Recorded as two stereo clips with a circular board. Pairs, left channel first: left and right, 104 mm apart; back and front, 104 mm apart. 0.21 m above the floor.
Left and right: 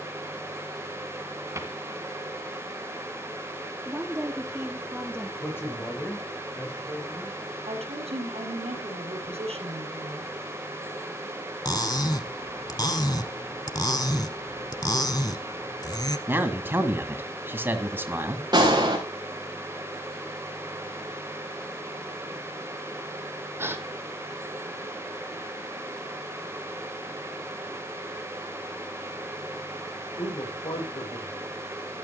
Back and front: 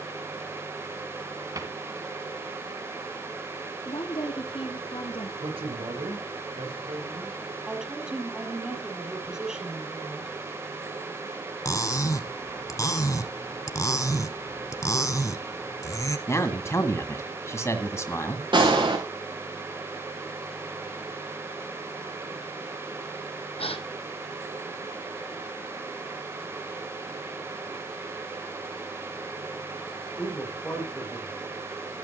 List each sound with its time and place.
1.6 s a cupboard door: 40° right, 1.8 m
3.9 s a woman speaking: 165° right, 1.9 m
5.4 s a man speaking: 25° left, 4.5 m
7.7 s a woman speaking: 80° right, 5.5 m
11.7 s cutlery clinking: 130° left, 1.2 m
16.3 s a man speaking: 140° right, 1.8 m
18.5 s a gunshot: 40° right, 5 m
23.6 s a gasp: 160° right, 1.2 m
30.2 s a man speaking: 100° left, 5 m